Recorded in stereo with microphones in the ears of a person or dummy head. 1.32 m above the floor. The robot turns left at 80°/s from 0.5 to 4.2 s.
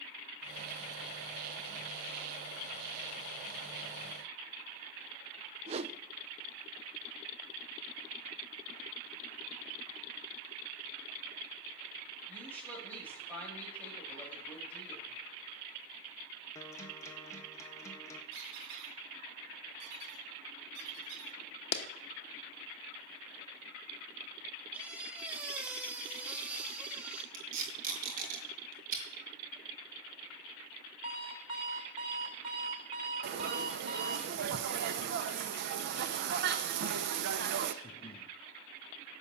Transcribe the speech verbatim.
You shall at least find me capable of a good deal.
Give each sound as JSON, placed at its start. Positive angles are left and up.
{"t": 5.7, "sound": "a whoosh", "side_deg": -25, "distance_m": 0.7}
{"t": 12.3, "sound": "a woman speaking", "side_deg": 15, "distance_m": 5.0}
{"t": 16.6, "sound": "a guitar", "side_deg": 20, "distance_m": 1.5}
{"t": 18.3, "sound": "a squeak", "side_deg": -50, "distance_m": 1.6}
{"t": 21.7, "sound": "a clap", "side_deg": 65, "distance_m": 1.0}
{"t": 24.7, "sound": "a squeak", "side_deg": 0, "distance_m": 1.0}
{"t": 27.3, "sound": "tape being pulled", "side_deg": -35, "distance_m": 4.0}
{"t": 31.0, "sound": "an alarm clock", "side_deg": -35, "distance_m": 1.9}
{"t": 33.2, "sound": "frying", "side_deg": -65, "distance_m": 1.0}
{"t": 37.8, "sound": "breathing", "side_deg": 20, "distance_m": 0.8}